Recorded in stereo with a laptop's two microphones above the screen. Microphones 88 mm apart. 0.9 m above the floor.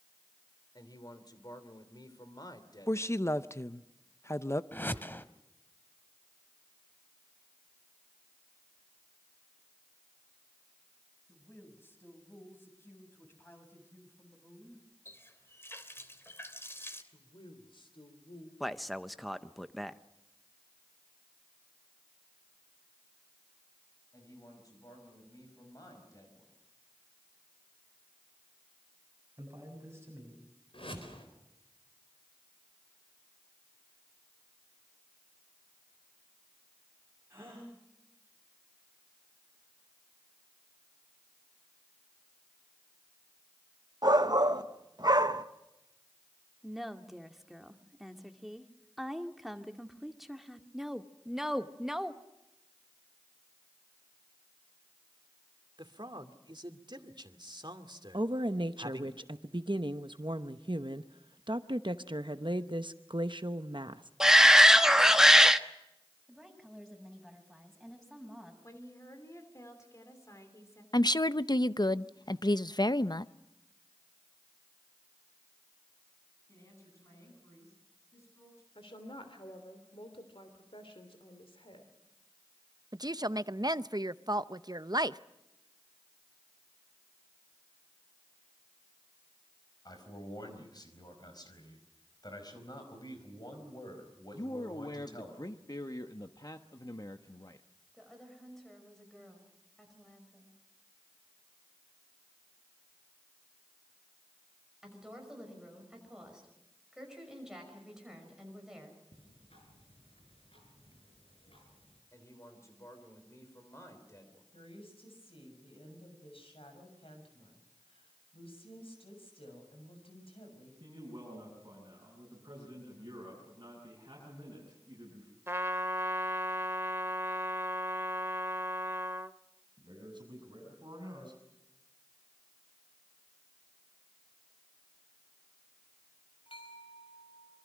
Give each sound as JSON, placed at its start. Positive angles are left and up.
{"t": 0.8, "sound": "a man speaking", "side_deg": 45, "distance_m": 3.0}
{"t": 2.9, "sound": "a woman speaking", "side_deg": 30, "distance_m": 0.6}
{"t": 4.7, "sound": "a whoosh", "side_deg": 20, "distance_m": 1.1}
{"t": 11.3, "sound": "a man speaking", "side_deg": 25, "distance_m": 6.5}
{"t": 15.1, "sound": "a running tap", "side_deg": 25, "distance_m": 2.5}
{"t": 17.1, "sound": "a man speaking", "side_deg": 65, "distance_m": 4.0}
{"t": 18.6, "sound": "a man speaking", "side_deg": 0, "distance_m": 0.8}
{"t": 24.1, "sound": "a man speaking", "side_deg": 40, "distance_m": 6.0}
{"t": 29.4, "sound": "a man speaking", "side_deg": -25, "distance_m": 7.5}
{"t": 30.7, "sound": "a whoosh", "side_deg": 75, "distance_m": 4.0}
{"t": 37.3, "sound": "a gasp", "side_deg": -25, "distance_m": 10.0}
{"t": 44.0, "sound": "a shout", "side_deg": -45, "distance_m": 1.2}
{"t": 46.6, "sound": "a woman speaking", "side_deg": -5, "distance_m": 1.9}
{"t": 50.7, "sound": "a woman speaking", "side_deg": -5, "distance_m": 0.8}
{"t": 55.8, "sound": "a man speaking", "side_deg": -55, "distance_m": 2.0}
{"t": 58.1, "sound": "a woman speaking", "side_deg": -60, "distance_m": 0.8}
{"t": 64.2, "sound": "a shout", "side_deg": -5, "distance_m": 1.0}
{"t": 66.3, "sound": "a woman speaking", "side_deg": 5, "distance_m": 6.0}
{"t": 68.6, "sound": "a woman speaking", "side_deg": 35, "distance_m": 3.5}
{"t": 70.9, "sound": "a woman speaking", "side_deg": 50, "distance_m": 0.6}
{"t": 76.5, "sound": "a woman speaking", "side_deg": 30, "distance_m": 9.5}
{"t": 78.8, "sound": "a woman speaking", "side_deg": 75, "distance_m": 2.5}
{"t": 82.9, "sound": "a woman speaking", "side_deg": -45, "distance_m": 0.6}
{"t": 89.8, "sound": "a man speaking", "side_deg": 45, "distance_m": 4.5}
{"t": 94.3, "sound": "a man speaking", "side_deg": 45, "distance_m": 1.1}
{"t": 97.9, "sound": "a woman speaking", "side_deg": 5, "distance_m": 4.5}
{"t": 104.8, "sound": "a woman speaking", "side_deg": -5, "distance_m": 6.0}
{"t": 109.1, "sound": "ticking", "side_deg": 80, "distance_m": 6.0}
{"t": 112.1, "sound": "a man speaking", "side_deg": 35, "distance_m": 4.5}
{"t": 114.5, "sound": "a woman speaking", "side_deg": 80, "distance_m": 6.5}
{"t": 120.8, "sound": "a man speaking", "side_deg": -40, "distance_m": 7.0}
{"t": 125.5, "sound": "a trumpet", "side_deg": -25, "distance_m": 0.6}
{"t": 129.8, "sound": "a man speaking", "side_deg": -55, "distance_m": 6.5}
{"t": 136.5, "sound": "a bell", "side_deg": 75, "distance_m": 5.5}